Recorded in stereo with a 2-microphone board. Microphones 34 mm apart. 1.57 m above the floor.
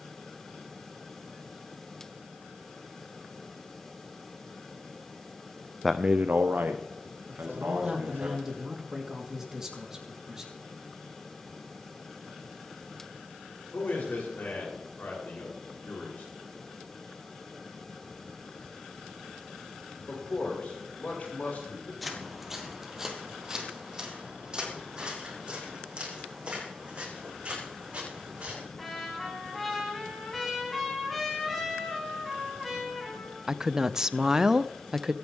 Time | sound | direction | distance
5.8 | a man speaking | 10° left (ahead or behind) | 0.5 m
7.3 | a man speaking | 10° right (ahead or behind) | 3.5 m
13.7 | a man speaking | 45° left (ahead or behind) | 7.5 m
20.1 | a man speaking | 50° left (ahead or behind) | 5 m
22.0 | footsteps | centre (ahead or behind) | 2 m
28.8 | a trumpet | 5° left (ahead or behind) | 3.5 m
33.5 | a woman speaking | 10° right (ahead or behind) | 0.6 m